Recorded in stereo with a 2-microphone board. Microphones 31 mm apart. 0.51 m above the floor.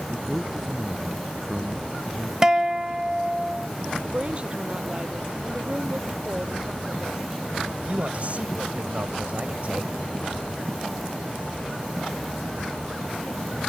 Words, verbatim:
Green should turn out lighted. And the room was cold and comfortable. You want to see what this novel is like to take.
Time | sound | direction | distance
0.1 | a man speaking | 5° left (ahead or behind) | ?
2.4 | a guitar | 20° right (ahead or behind) | ?
4.0 | a woman speaking | 40° right (ahead or behind) | ?
7.9 | a man speaking | 50° right (ahead or behind) | ?